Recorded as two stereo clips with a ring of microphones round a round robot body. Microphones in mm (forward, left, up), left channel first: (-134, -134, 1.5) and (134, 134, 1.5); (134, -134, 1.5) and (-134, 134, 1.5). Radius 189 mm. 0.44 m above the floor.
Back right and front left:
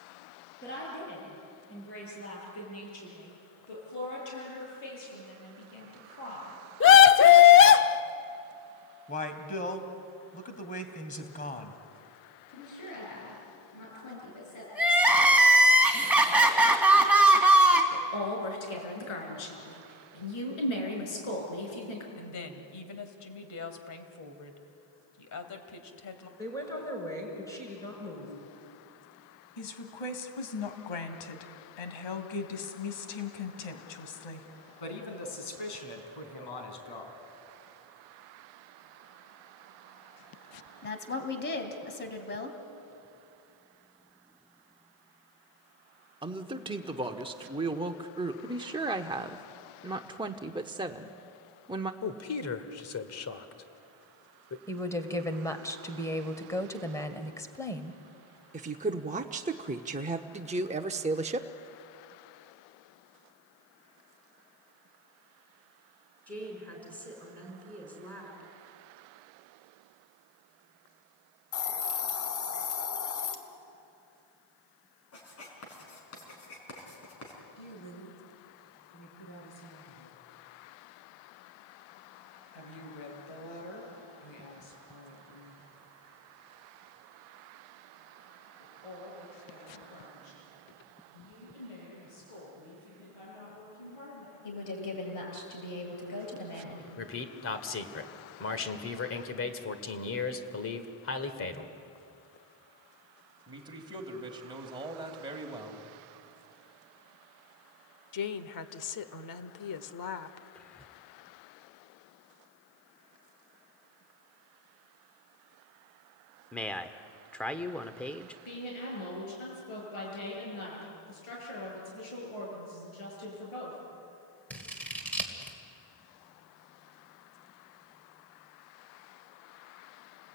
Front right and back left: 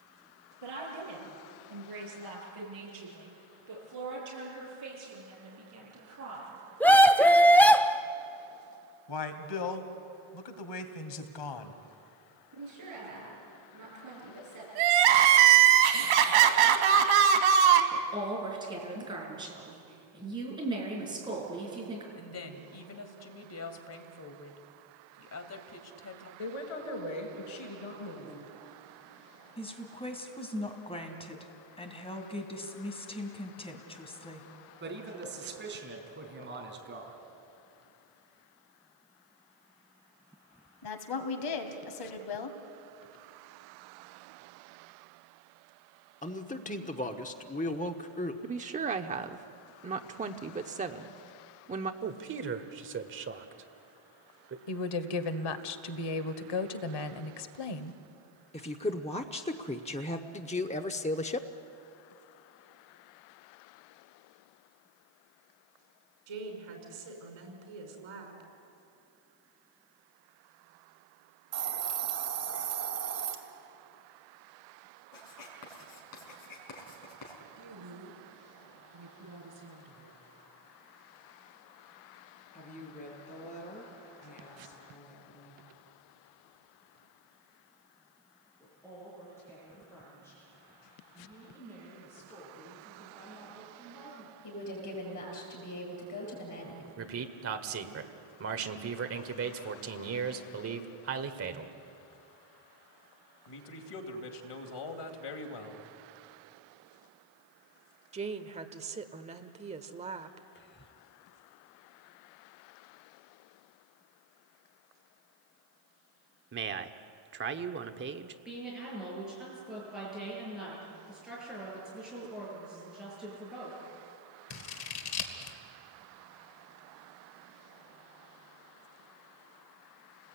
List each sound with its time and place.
0.6 s a woman speaking: 160° left, 9 m; by 6.5 s 170° right, 10.5 m
6.8 s a scream: 125° right, 0.8 m
9.1 s a man speaking: 65° right, 2.5 m
12.5 s a woman speaking: straight behind, 9 m
14.8 s crying: 130° left, 2.5 m
17.9 s a woman speaking: 145° right, 6 m
22.1 s a woman speaking: 95° right, 2.5 m
26.4 s a woman speaking: 55° right, 5.5 m
29.6 s a woman speaking: 120° right, 2.5 m
34.8 s a man speaking: 165° right, 4 m
40.8 s a woman speaking: 75° right, 2.5 m
46.2 s a man speaking: 10° right, 1.2 m
48.4 s a woman speaking: 105° left, 0.8 m
52.0 s a man speaking: 175° right, 1.5 m
54.7 s a woman speaking: 55° right, 1.5 m
58.5 s a woman speaking: 5° left, 0.8 m
60.3 s a man speaking: straight ahead, 0.7 m
66.3 s a woman speaking: 140° left, 6 m
71.5 s a hiss: 175° right, 2 m
75.1 s writing: 80° right, 5 m
77.6 s a woman speaking: 175° left, 6 m
82.5 s a woman speaking: 115° right, 7.5 m
88.6 s a woman speaking: 130° right, 9.5 m
94.4 s a woman speaking: 90° right, 9 m
97.0 s a man speaking: straight behind, 1.8 m
103.5 s a man speaking: 35° right, 3 m
108.1 s a woman speaking: 155° right, 1.2 m
110.5 s whispering: 50° right, 0.9 m
116.5 s a man speaking: 140° left, 1.0 m
118.5 s a woman speaking: 135° right, 8.5 m
124.5 s scissors: 50° right, 2 m